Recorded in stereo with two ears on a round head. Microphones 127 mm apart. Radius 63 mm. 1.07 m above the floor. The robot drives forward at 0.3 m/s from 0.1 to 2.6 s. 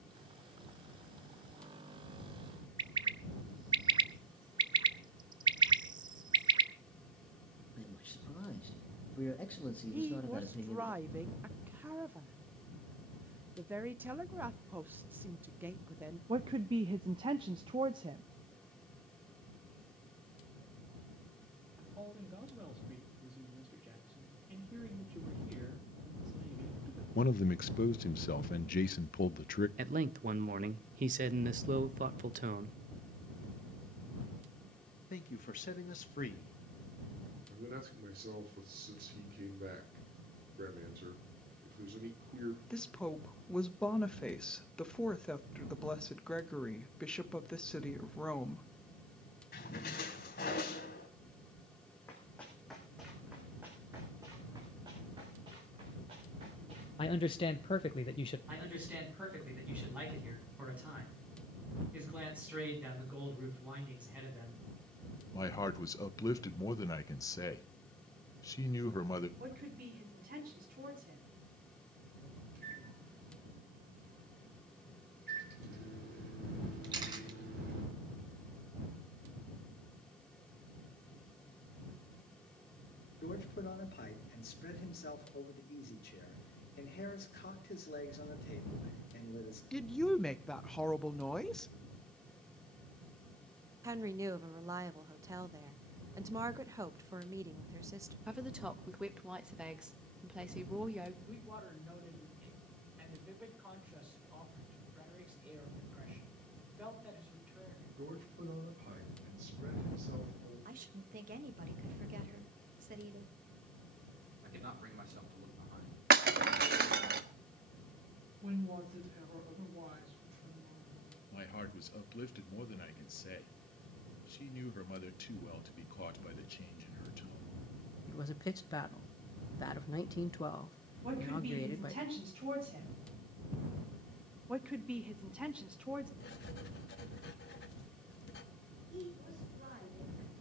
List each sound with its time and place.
2.8 s a bird: 30° right (ahead or behind), 0.6 m
7.8 s a man speaking: 10° left (ahead or behind), 1.3 m
9.9 s a woman speaking: 15° right (ahead or behind), 0.5 m
16.3 s a woman speaking: 35° right (ahead or behind), 0.5 m
21.8 s a man speaking: 20° right (ahead or behind), 3 m
27.1 s a man speaking: 65° left (ahead or behind), 0.6 m
29.8 s a man speaking: 60° right (ahead or behind), 0.7 m
35.1 s a man speaking: 60° left (ahead or behind), 1.2 m
37.5 s a man speaking: 70° right (ahead or behind), 2.5 m
42.7 s a woman speaking: 5° left (ahead or behind), 1.0 m
49.5 s a splash: 75° left (ahead or behind), 4 m
52.1 s running footsteps: 15° left (ahead or behind), 4 m; by 56.9 s 45° right (ahead or behind), 8.5 m
57.0 s a man speaking: 35° left (ahead or behind), 0.6 m
58.5 s a man speaking: 10° right (ahead or behind), 9.5 m
65.3 s a man speaking: 25° left (ahead or behind), 0.8 m
69.4 s a woman speaking: 65° right (ahead or behind), 7 m
72.5 s a microwave: 75° right (ahead or behind), 3 m
76.8 s a camera shutter: 30° right (ahead or behind), 2.5 m
83.2 s a man speaking: 75° left (ahead or behind), 3 m
89.7 s a woman speaking: 5° left (ahead or behind), 0.7 m
93.8 s a woman speaking: 20° right (ahead or behind), 0.7 m
98.3 s a woman speaking: 5° right (ahead or behind), 1.4 m
101.2 s a man speaking: 10° right (ahead or behind), 5 m
108.0 s a man speaking: 60° right (ahead or behind), 5.5 m
110.7 s a woman speaking: 60° right (ahead or behind), 1.4 m
114.4 s a man speaking: 65° right (ahead or behind), 6.5 m
116.1 s breaking glass: 75° right (ahead or behind), 1.3 m
118.4 s a woman speaking: 45° right (ahead or behind), 7.5 m
121.3 s a man speaking: 70° left (ahead or behind), 1.4 m
128.1 s a man speaking: 25° left (ahead or behind), 0.7 m
131.0 s a woman speaking: 40° right (ahead or behind), 9 m
134.5 s a woman speaking: 10° right (ahead or behind), 1.4 m
136.2 s writing: 85° left, 1.2 m
138.9 s a woman speaking: 55° right (ahead or behind), 9.5 m